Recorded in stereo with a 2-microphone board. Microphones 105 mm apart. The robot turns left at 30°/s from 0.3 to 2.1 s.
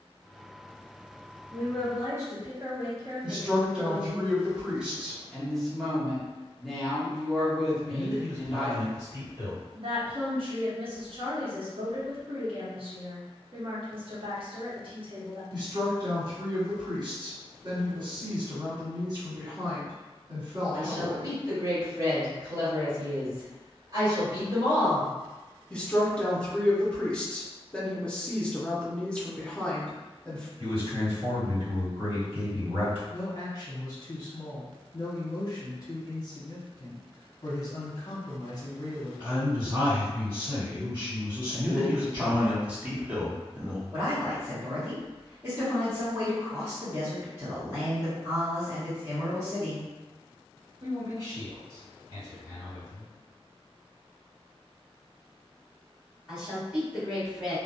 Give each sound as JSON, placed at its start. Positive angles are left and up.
{"t": 1.5, "sound": "a woman speaking", "side_deg": -30, "distance_m": 0.8}
{"t": 3.2, "sound": "a woman speaking", "side_deg": -10, "distance_m": 1.3}
{"t": 5.3, "sound": "a woman speaking", "side_deg": 0, "distance_m": 0.9}
{"t": 7.8, "sound": "a man speaking", "side_deg": -35, "distance_m": 2.0}
{"t": 9.7, "sound": "a woman speaking", "side_deg": -55, "distance_m": 1.0}
{"t": 15.5, "sound": "a woman speaking", "side_deg": -40, "distance_m": 1.9}
{"t": 20.7, "sound": "a woman speaking", "side_deg": -40, "distance_m": 1.7}
{"t": 25.7, "sound": "a woman speaking", "side_deg": 10, "distance_m": 0.6}
{"t": 30.6, "sound": "a man speaking", "side_deg": -55, "distance_m": 1.4}
{"t": 33.1, "sound": "a man speaking", "side_deg": 40, "distance_m": 0.7}
{"t": 39.2, "sound": "a man speaking", "side_deg": -40, "distance_m": 1.8}
{"t": 41.5, "sound": "a man speaking", "side_deg": -15, "distance_m": 0.7}
{"t": 43.9, "sound": "a man speaking", "side_deg": -25, "distance_m": 1.0}
{"t": 50.8, "sound": "a man speaking", "side_deg": -35, "distance_m": 1.8}
{"t": 56.3, "sound": "a woman speaking", "side_deg": -5, "distance_m": 1.4}